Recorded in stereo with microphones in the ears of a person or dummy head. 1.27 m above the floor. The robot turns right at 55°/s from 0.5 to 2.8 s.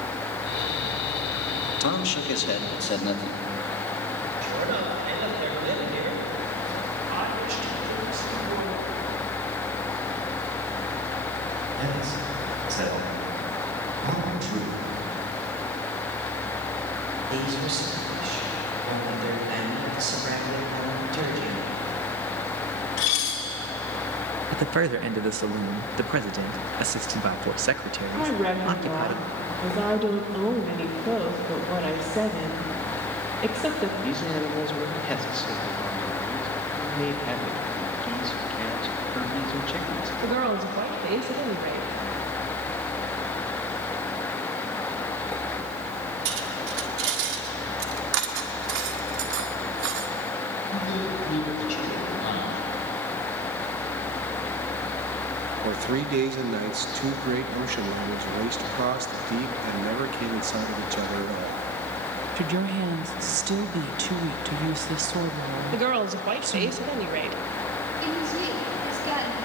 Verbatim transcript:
Tom shook his head but said nothing. Sure enough, I left their living here. I wish to do some more. Yes, said I. All true. These were selfish. Only their family was surrounded by liturgy. At the further end of the saloon, the president, assisted by four secretaries, occupied. As I don't own any clothes but what I sent in, except that these animals were pests of the farm. Made havoc with geese or cats or turkeys or chickens. The girl is quite face at any rate. For three days and nights, two great ocean liners raced across the deep and never came inside of each other at all. Should your hands still be too weak to use this sword, Lord? The girl is a white face at any rate. It is weak, as God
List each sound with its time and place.
1.8 s a man speaking: 85° left, 2.0 m; by 3.4 s 140° left, 2.0 m
4.4 s a man speaking: 50° right (ahead or behind), 7 m
7.1 s a woman speaking: 80° right, 6.5 m
11.8 s a man speaking: 55° right (ahead or behind), 8 m
17.3 s a man speaking: 55° right (ahead or behind), 5 m
23.0 s dishes clattering: 70° left (ahead or behind), 2.5 m
24.5 s a man speaking: 70° right (ahead or behind), 0.9 m
28.1 s a woman speaking: 5° right (ahead or behind), 2 m
34.0 s a man speaking: 10° left (ahead or behind), 2 m
40.2 s a woman speaking: 55° right (ahead or behind), 1.7 m
46.2 s cutlery clinking: 70° right (ahead or behind), 1.7 m
50.7 s a man speaking: 40° left (ahead or behind), 10 m
55.6 s a man speaking: 50° right (ahead or behind), 0.9 m
62.4 s a woman speaking: 55° right (ahead or behind), 1.0 m
65.7 s a woman speaking: 50° right (ahead or behind), 1.2 m
68.0 s a woman speaking: 15° right (ahead or behind), 4 m